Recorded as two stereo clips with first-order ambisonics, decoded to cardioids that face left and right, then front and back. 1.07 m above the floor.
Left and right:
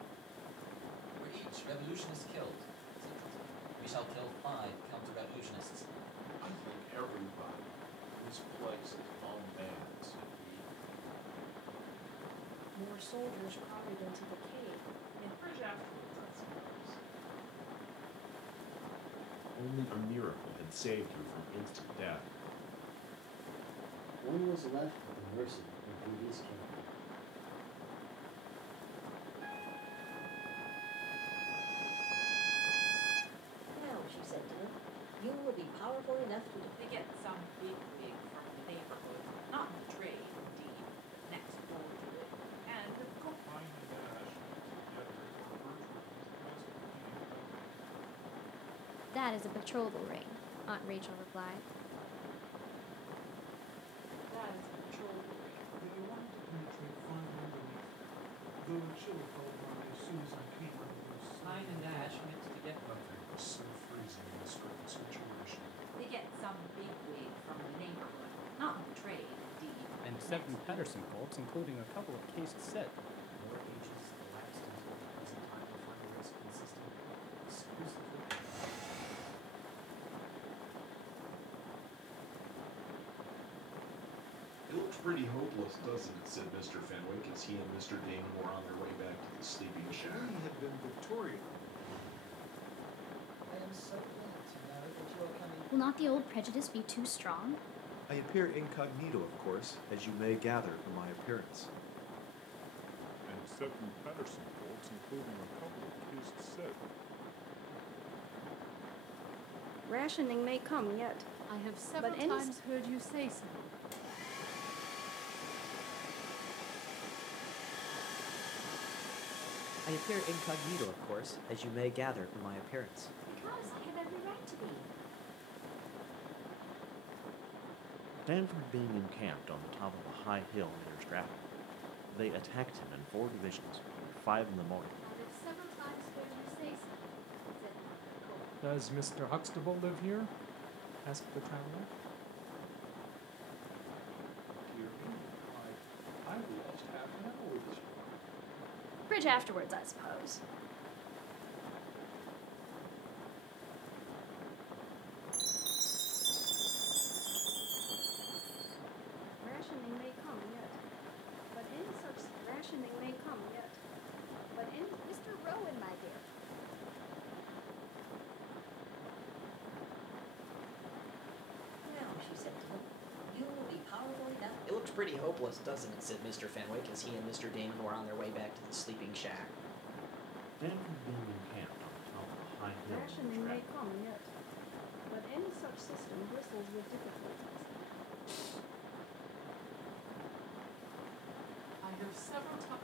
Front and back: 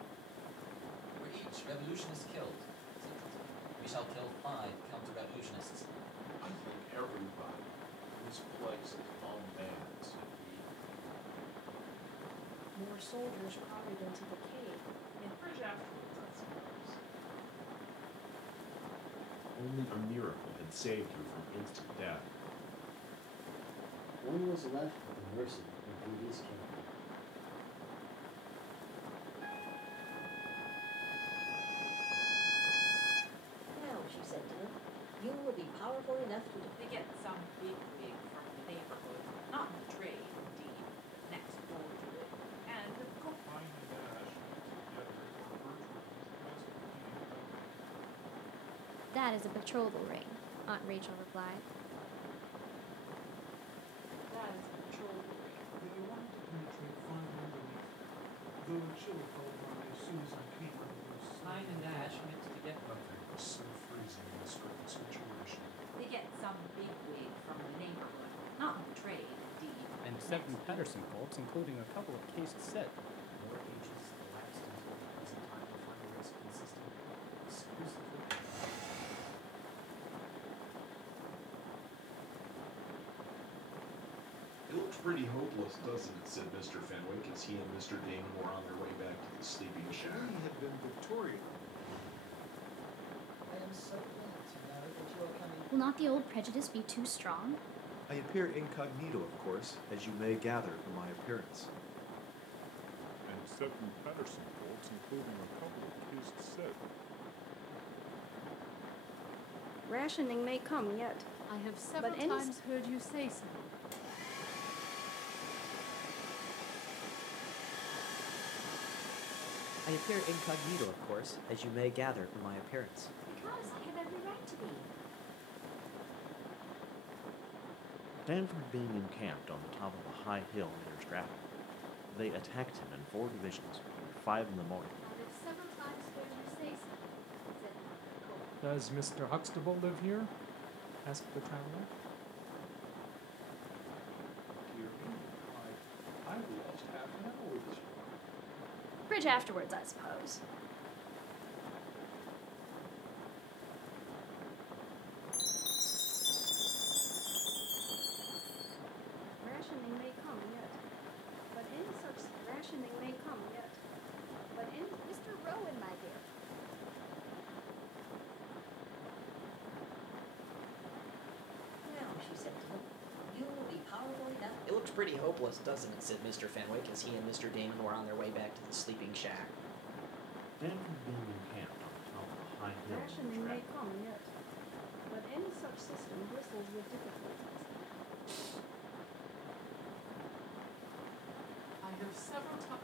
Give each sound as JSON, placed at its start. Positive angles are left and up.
{"t": 1.2, "sound": "a man speaking", "azimuth_deg": -105, "distance_m": 5.0}
{"t": 6.4, "sound": "a man speaking", "azimuth_deg": -90, "distance_m": 3.0}
{"t": 12.8, "sound": "a woman speaking", "azimuth_deg": -90, "distance_m": 2.0}
{"t": 15.4, "sound": "a woman speaking", "azimuth_deg": -100, "distance_m": 3.0}
{"t": 19.6, "sound": "a man speaking", "azimuth_deg": 65, "distance_m": 1.5}
{"t": 24.2, "sound": "a man speaking", "azimuth_deg": -90, "distance_m": 1.7}
{"t": 29.4, "sound": "a trumpet", "azimuth_deg": -110, "distance_m": 2.0}
{"t": 33.7, "sound": "a woman speaking", "azimuth_deg": -110, "distance_m": 4.5}
{"t": 36.8, "sound": "a woman speaking", "azimuth_deg": -85, "distance_m": 1.7}
{"t": 43.4, "sound": "a man speaking", "azimuth_deg": -120, "distance_m": 3.5}
{"t": 49.1, "sound": "a woman speaking", "azimuth_deg": 160, "distance_m": 0.6}
{"t": 54.3, "sound": "a woman speaking", "azimuth_deg": -135, "distance_m": 3.0}
{"t": 55.8, "sound": "a man speaking", "azimuth_deg": -105, "distance_m": 4.0}
{"t": 61.4, "sound": "a man speaking", "azimuth_deg": -120, "distance_m": 3.5}
{"t": 62.8, "sound": "a man speaking", "azimuth_deg": -120, "distance_m": 4.5}
{"t": 66.0, "sound": "a woman speaking", "azimuth_deg": -140, "distance_m": 1.4}
{"t": 70.0, "sound": "a man speaking", "azimuth_deg": 30, "distance_m": 0.5}
{"t": 73.4, "sound": "a man speaking", "azimuth_deg": -105, "distance_m": 3.5}
{"t": 78.3, "sound": "a drawer", "azimuth_deg": -150, "distance_m": 1.6}
{"t": 84.7, "sound": "a man speaking", "azimuth_deg": -115, "distance_m": 2.0}
{"t": 89.9, "sound": "a man speaking", "azimuth_deg": 25, "distance_m": 1.3}
{"t": 91.5, "sound": "a whoosh", "azimuth_deg": -90, "distance_m": 1.7}
{"t": 93.5, "sound": "a man speaking", "azimuth_deg": -120, "distance_m": 3.5}
{"t": 95.7, "sound": "a woman speaking", "azimuth_deg": 130, "distance_m": 0.7}
{"t": 98.1, "sound": "a man speaking", "azimuth_deg": 75, "distance_m": 0.8}
{"t": 103.3, "sound": "a man speaking", "azimuth_deg": -165, "distance_m": 0.6}
{"t": 109.9, "sound": "a woman speaking", "azimuth_deg": -80, "distance_m": 0.5}
{"t": 111.5, "sound": "a woman speaking", "azimuth_deg": -55, "distance_m": 0.8}
{"t": 113.9, "sound": "a hair dryer", "azimuth_deg": 35, "distance_m": 1.6}
{"t": 119.9, "sound": "a man speaking", "azimuth_deg": 20, "distance_m": 0.5}
{"t": 123.3, "sound": "a woman speaking", "azimuth_deg": -110, "distance_m": 3.0}
{"t": 128.3, "sound": "a man speaking", "azimuth_deg": -75, "distance_m": 0.5}
{"t": 135.0, "sound": "a woman speaking", "azimuth_deg": -110, "distance_m": 4.0}
{"t": 138.6, "sound": "a woman speaking", "azimuth_deg": -130, "distance_m": 0.7}
{"t": 144.7, "sound": "a man speaking", "azimuth_deg": -90, "distance_m": 1.9}
{"t": 149.1, "sound": "a woman speaking", "azimuth_deg": -115, "distance_m": 0.6}
{"t": 155.3, "sound": "a chime", "azimuth_deg": -55, "distance_m": 1.5}
{"t": 159.4, "sound": "a woman speaking", "azimuth_deg": 175, "distance_m": 0.6}
{"t": 162.4, "sound": "a woman speaking", "azimuth_deg": 95, "distance_m": 1.5}
{"t": 165.1, "sound": "a woman speaking", "azimuth_deg": 115, "distance_m": 0.6}
{"t": 171.8, "sound": "a woman speaking", "azimuth_deg": -90, "distance_m": 3.0}
{"t": 174.7, "sound": "a man speaking", "azimuth_deg": -175, "distance_m": 1.1}
{"t": 180.6, "sound": "a man speaking", "azimuth_deg": -115, "distance_m": 2.0}
{"t": 182.8, "sound": "a woman speaking", "azimuth_deg": 90, "distance_m": 0.9}
{"t": 188.3, "sound": "breathing", "azimuth_deg": 125, "distance_m": 1.0}
{"t": 191.8, "sound": "a woman speaking", "azimuth_deg": -105, "distance_m": 3.5}